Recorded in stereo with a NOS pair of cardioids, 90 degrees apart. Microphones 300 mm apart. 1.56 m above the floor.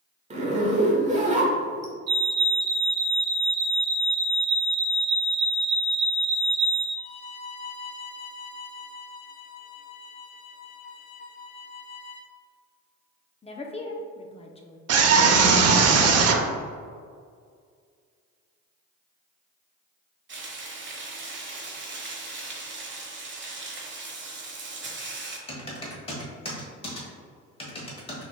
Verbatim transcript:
Never fear, replied George.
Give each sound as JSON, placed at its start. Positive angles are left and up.
{"t": 0.3, "sound": "a zipper", "azimuth_deg": -25, "distance_m": 1.1}
{"t": 2.1, "sound": "a fire alarm", "azimuth_deg": -35, "distance_m": 2.0}
{"t": 7.0, "sound": "a violin", "azimuth_deg": 25, "distance_m": 1.1}
{"t": 13.4, "sound": "a woman speaking", "azimuth_deg": 20, "distance_m": 0.7}
{"t": 14.9, "sound": "a scream", "azimuth_deg": -55, "distance_m": 0.7}
{"t": 20.3, "sound": "frying", "azimuth_deg": -40, "distance_m": 1.1}
{"t": 25.5, "sound": "typing on a keyboard", "azimuth_deg": 20, "distance_m": 1.4}